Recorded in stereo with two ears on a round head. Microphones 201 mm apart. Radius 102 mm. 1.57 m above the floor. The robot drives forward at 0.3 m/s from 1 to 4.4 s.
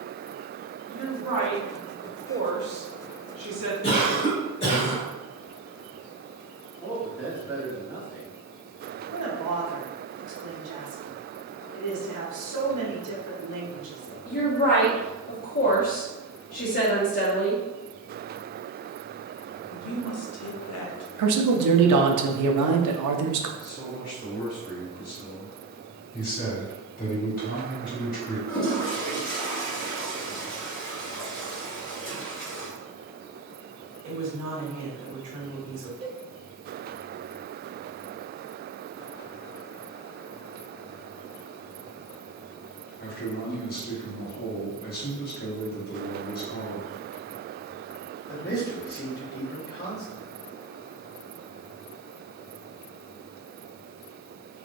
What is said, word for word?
You're right, of course, she said. Oh, but that's better than nothing. What a bother, exclaimed Jasper. It is to have so many different languages. You're right, of course, she said unsteadily. You must take that. Percival journeyed on till he arrived at Arthur's court. So much the worse for you, Priscilla. He said that he would tie him to a tree. It was not a hand that would tremble easily. After running a stick in the hole, I soon discovered that the wall was hollow. The mystery seemed to keep him constant.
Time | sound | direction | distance
0.9 | a woman speaking | 80° right | 1.3 m
3.8 | a cough | 35° left (ahead or behind) | 2.0 m
6.8 | a man speaking | 10° right (ahead or behind) | 1.2 m
9.1 | a woman speaking | 80° right | 1.2 m
14.3 | a woman speaking | 40° left (ahead or behind) | 1.2 m
19.7 | a woman speaking | 70° left (ahead or behind) | 0.7 m
21.2 | a man speaking | 85° right | 0.6 m
23.6 | a man speaking | 40° left (ahead or behind) | 1.8 m
26.1 | a man speaking | 35° left (ahead or behind) | 1.9 m
28.5 | a toilet flushing | 20° left (ahead or behind) | 1.6 m
34.0 | a woman speaking | 35° right (ahead or behind) | 1.7 m
36.0 | a cowbell | 20° right (ahead or behind) | 0.6 m
43.0 | a man speaking | 45° left (ahead or behind) | 1.3 m
48.3 | a man speaking | 45° left (ahead or behind) | 1.2 m